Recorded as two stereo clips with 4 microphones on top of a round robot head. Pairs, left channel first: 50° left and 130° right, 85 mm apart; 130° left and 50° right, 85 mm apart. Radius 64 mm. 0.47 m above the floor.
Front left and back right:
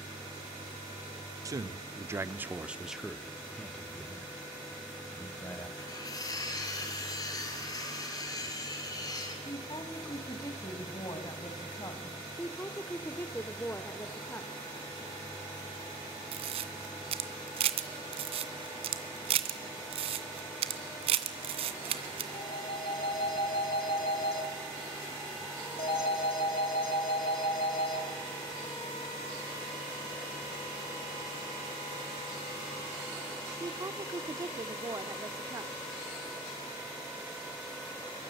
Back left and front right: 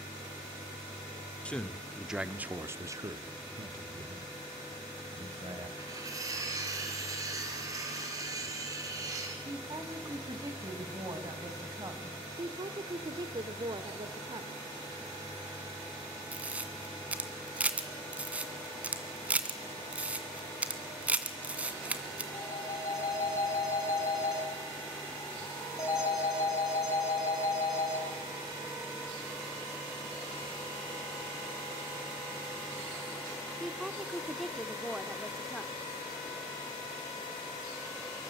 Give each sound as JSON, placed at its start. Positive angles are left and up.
{"t": 1.4, "sound": "a man speaking", "azimuth_deg": -160, "distance_m": 1.5}
{"t": 5.8, "sound": "cutlery clinking", "azimuth_deg": 0, "distance_m": 5.0}
{"t": 9.4, "sound": "a woman speaking", "azimuth_deg": 0, "distance_m": 3.5}
{"t": 12.4, "sound": "a woman speaking", "azimuth_deg": -20, "distance_m": 1.3}
{"t": 16.3, "sound": "a camera shutter", "azimuth_deg": -125, "distance_m": 2.0}
{"t": 22.3, "sound": "a phone ringing", "azimuth_deg": 70, "distance_m": 8.0}
{"t": 33.6, "sound": "a woman speaking", "azimuth_deg": -145, "distance_m": 1.6}